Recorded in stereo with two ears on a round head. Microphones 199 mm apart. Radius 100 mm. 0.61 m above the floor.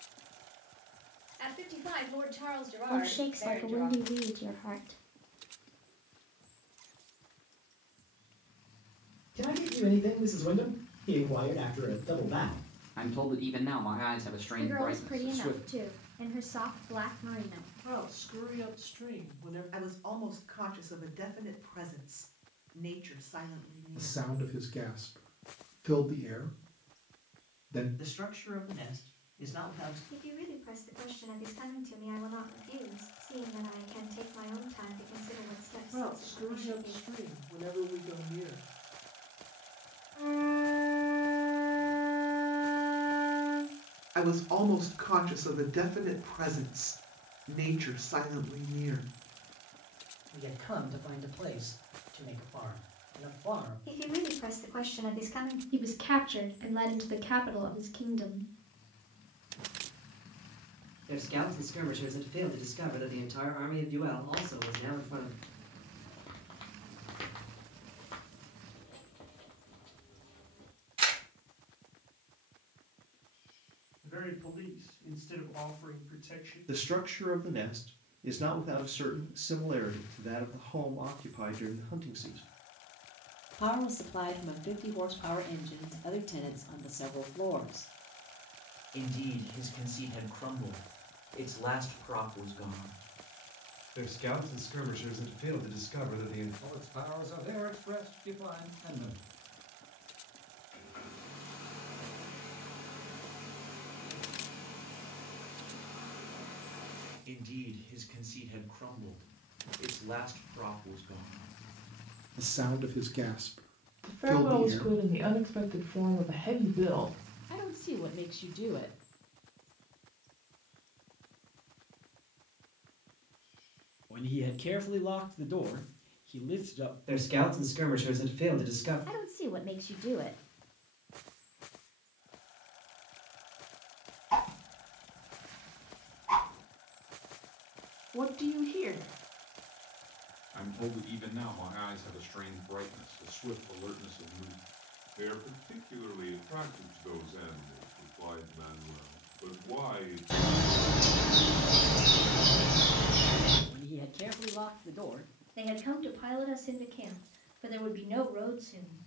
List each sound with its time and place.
1.4 s a woman speaking: 40° right (ahead or behind), 1.8 m
2.9 s a woman speaking: 10° left (ahead or behind), 0.6 m
9.3 s a man speaking: 35° left (ahead or behind), 2 m
13.0 s a man speaking: 10° left (ahead or behind), 0.8 m
14.6 s a woman speaking: 15° right (ahead or behind), 0.7 m
17.8 s a woman speaking: 45° right (ahead or behind), 2.5 m
19.7 s a woman speaking: 40° right (ahead or behind), 1.3 m
23.9 s a man speaking: 5° left (ahead or behind), 1.0 m
28.0 s a man speaking: 55° left (ahead or behind), 3 m
30.1 s a woman speaking: 30° left (ahead or behind), 3.5 m
35.9 s a woman speaking: 5° right (ahead or behind), 0.9 m
40.1 s a flute: 10° left (ahead or behind), 1.7 m
44.1 s a woman speaking: 50° right (ahead or behind), 0.9 m
50.3 s a man speaking: 20° right (ahead or behind), 1.8 m
53.9 s a woman speaking: 10° left (ahead or behind), 1.5 m
55.7 s a woman speaking: 55° right (ahead or behind), 1.1 m
61.1 s a man speaking: 20° right (ahead or behind), 2 m
64.3 s footsteps: 20° right (ahead or behind), 0.6 m; by 70.7 s 30° left (ahead or behind), 3 m
71.0 s a camera shutter: 25° right (ahead or behind), 0.9 m
74.0 s a man speaking: 35° left (ahead or behind), 3.5 m
76.7 s a man speaking: 30° right (ahead or behind), 0.7 m
83.6 s a woman speaking: 30° left (ahead or behind), 1.0 m
88.9 s a man speaking: 15° left (ahead or behind), 1.4 m
94.0 s a man speaking: 55° left (ahead or behind), 2 m
96.6 s a man speaking: 50° right (ahead or behind), 1.6 m
100.7 s a hair dryer: 40° left (ahead or behind), 3.5 m
107.3 s a man speaking: 45° right (ahead or behind), 1.2 m
112.4 s a man speaking: 30° right (ahead or behind), 0.7 m
114.0 s a woman speaking: 10° right (ahead or behind), 1.2 m
117.5 s a woman speaking: 20° left (ahead or behind), 0.6 m
124.1 s a man speaking: 35° left (ahead or behind), 0.7 m
127.1 s a man speaking: 25° right (ahead or behind), 1.9 m
129.1 s a woman speaking: 10° left (ahead or behind), 0.6 m
134.3 s a whoosh: centre (ahead or behind), 1.9 m
138.1 s a woman speaking: 5° left (ahead or behind), 0.9 m
140.5 s a man speaking: 40° left (ahead or behind), 3 m
145.2 s a man speaking: 30° right (ahead or behind), 1.8 m
150.3 s a bird: 5° left (ahead or behind), 1.7 m
153.7 s a man speaking: 15° left (ahead or behind), 0.7 m
155.6 s a woman speaking: 35° right (ahead or behind), 1.0 m